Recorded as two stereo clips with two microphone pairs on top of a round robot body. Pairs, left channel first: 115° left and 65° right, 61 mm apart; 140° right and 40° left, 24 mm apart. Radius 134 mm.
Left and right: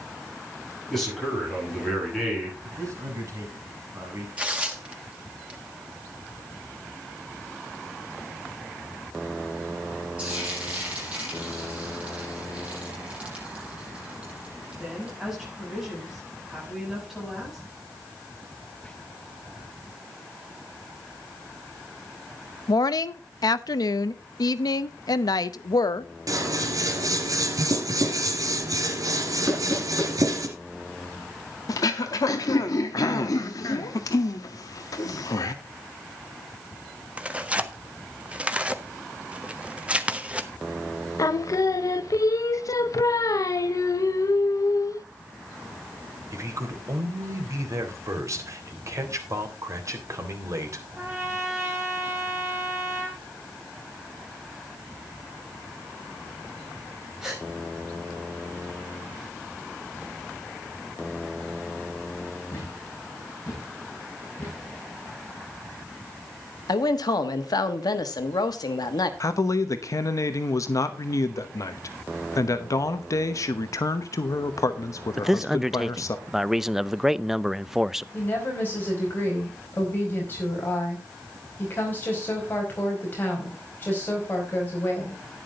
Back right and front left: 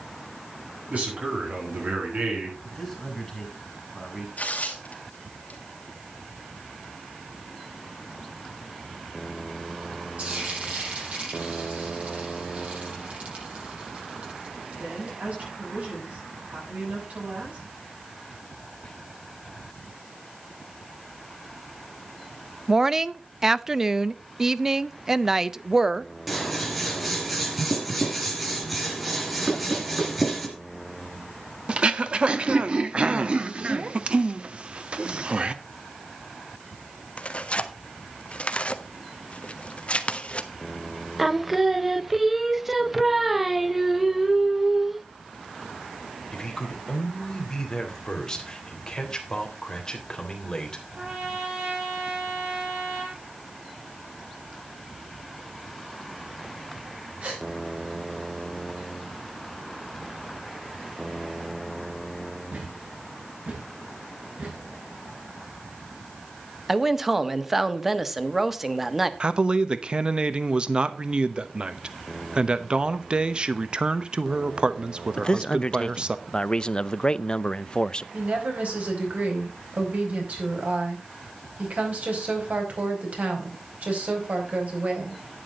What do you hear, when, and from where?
0.9 s a man speaking: 25° left, 8.5 m
2.6 s a man speaking: 50° right, 7 m
4.4 s tearing paper: 130° right, 3 m
10.2 s frying: 5° left, 7.5 m
14.7 s a woman speaking: 15° left, 8 m
18.8 s whispering: 155° right, 1.0 m
22.7 s a woman speaking: 105° left, 0.7 m
26.3 s scissors: 50° right, 3 m
29.5 s knocking: straight ahead, 7.5 m
31.7 s throat clearing: 85° left, 0.8 m
37.2 s tearing paper: 115° right, 1.4 m
41.2 s singing: 115° left, 1.0 m
46.3 s a man speaking: 75° right, 3.5 m
51.0 s a trumpet: 5° right, 4.5 m
57.2 s a gasp: 10° left, 5.5 m
62.5 s a thud: 55° left, 6.5 m
66.7 s a man speaking: 120° left, 1.4 m
69.2 s a man speaking: 80° left, 1.1 m
75.2 s a man speaking: 105° right, 0.6 m
78.1 s a woman speaking: 55° left, 4.5 m